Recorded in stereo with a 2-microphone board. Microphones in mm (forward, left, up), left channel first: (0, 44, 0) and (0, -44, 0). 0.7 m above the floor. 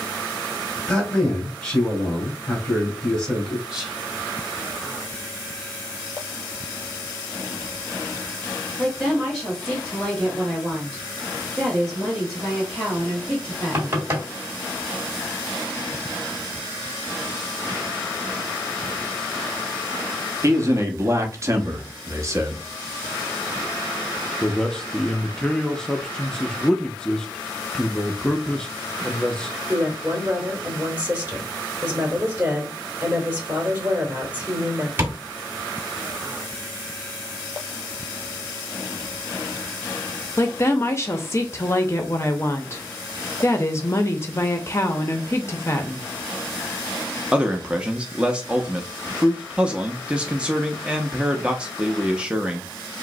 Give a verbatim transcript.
That man, she went on, after he assented, like them I shall seek till I get what I want. That is, money to buy a cow and a pig to fatten. He is in a black temper, they said. For thus the immaterial substances would exist to no purpose unless... He left one brother and one sister. His mother was dead, and of his father's whereabouts he knew nothing. Like them I shall seek till I get what I want. That is, money to buy a cow and a pig to fatten. Other impressions, less ultimate, proved puzzling, disconcerting, and paradoxically reassuring.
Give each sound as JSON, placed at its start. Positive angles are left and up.
{"t": 0.9, "sound": "a man speaking", "side_deg": 5, "distance_m": 2.5}
{"t": 3.7, "sound": "whispering", "side_deg": -10, "distance_m": 1.9}
{"t": 8.8, "sound": "a woman speaking", "side_deg": 0, "distance_m": 1.7}
{"t": 13.7, "sound": "knocking", "side_deg": -25, "distance_m": 2.0}
{"t": 20.4, "sound": "a man speaking", "side_deg": -35, "distance_m": 1.0}
{"t": 24.4, "sound": "a man speaking", "side_deg": 10, "distance_m": 0.5}
{"t": 29.7, "sound": "a woman speaking", "side_deg": -20, "distance_m": 2.0}
{"t": 35.0, "sound": "tapping", "side_deg": -25, "distance_m": 2.0}
{"t": 40.4, "sound": "a woman speaking", "side_deg": 30, "distance_m": 0.6}
{"t": 47.3, "sound": "a man speaking", "side_deg": -10, "distance_m": 0.6}